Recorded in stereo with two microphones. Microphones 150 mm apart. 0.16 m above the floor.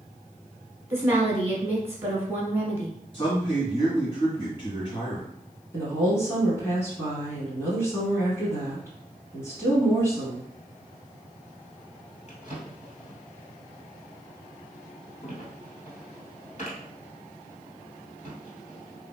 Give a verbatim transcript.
This malady admits but of one remedy. Some paid yearly tribute to their tyrant. And a whole summer passed by, and another summer after that, and still more summer.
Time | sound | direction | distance
0.9 | a woman speaking | 15° right (ahead or behind) | 1.1 m
3.1 | a man speaking | 35° left (ahead or behind) | 1.8 m
5.7 | a woman speaking | 20° left (ahead or behind) | 1.2 m
12.3 | a drawer | 50° left (ahead or behind) | 1.6 m